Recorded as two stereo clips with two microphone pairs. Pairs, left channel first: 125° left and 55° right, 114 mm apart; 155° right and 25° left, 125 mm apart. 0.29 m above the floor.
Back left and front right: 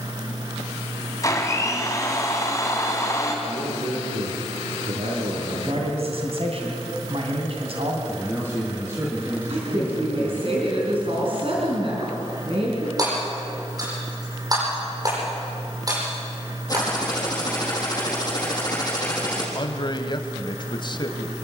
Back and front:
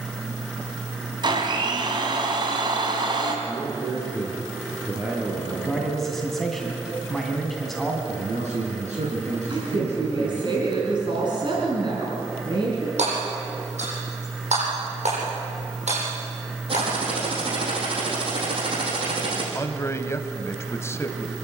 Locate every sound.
1.2 s a blender: 70° left, 2.5 m
3.5 s a man speaking: 50° right, 5.5 m
5.4 s a man speaking: 65° right, 2.5 m
8.1 s a man speaking: 15° left, 3 m
9.5 s a woman speaking: 20° right, 3.5 m
13.0 s hammering: straight ahead, 9.5 m
16.7 s typing on a keyboard: 65° left, 6.5 m
19.6 s a man speaking: 145° left, 1.2 m